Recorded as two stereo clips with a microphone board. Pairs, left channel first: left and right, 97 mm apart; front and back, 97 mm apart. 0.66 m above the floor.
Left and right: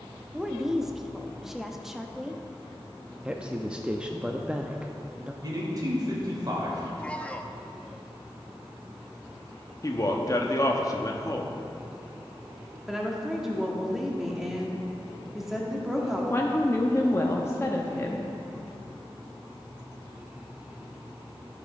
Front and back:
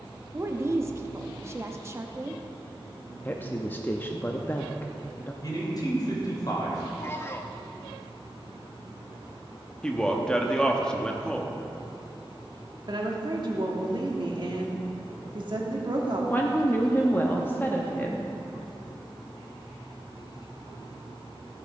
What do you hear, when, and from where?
0.3 s a woman speaking: 170° right, 0.7 m
3.2 s a woman speaking: 25° right, 0.6 m
5.4 s a man speaking: 45° right, 2.5 m
7.0 s a man speaking: 25° left, 0.5 m
9.8 s a man speaking: 75° left, 1.0 m
12.8 s a woman speaking: 175° right, 1.5 m
16.3 s a woman speaking: 50° left, 0.8 m